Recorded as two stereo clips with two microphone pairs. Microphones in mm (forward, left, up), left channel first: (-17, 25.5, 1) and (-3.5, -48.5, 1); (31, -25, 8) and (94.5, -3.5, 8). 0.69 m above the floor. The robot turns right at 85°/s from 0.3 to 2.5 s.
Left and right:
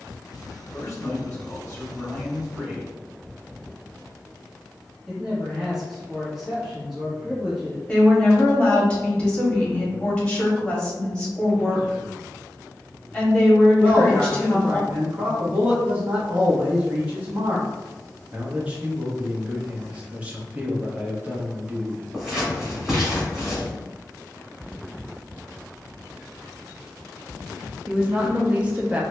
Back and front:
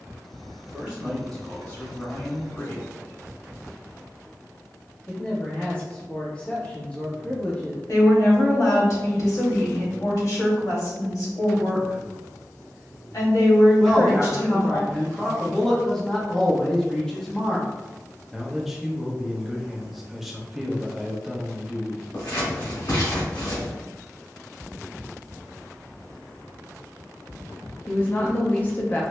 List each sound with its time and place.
0.6 s a man speaking: 50° left, 1.6 m; by 2.9 s 145° right, 1.6 m
5.1 s a man speaking: 155° right, 1.1 m
7.9 s a woman speaking: straight behind, 1.4 m
13.8 s a man speaking: 80° right, 0.7 m
18.3 s a man speaking: 50° right, 0.7 m
22.1 s scissors: 160° right, 1.6 m
27.9 s a woman speaking: 130° right, 0.7 m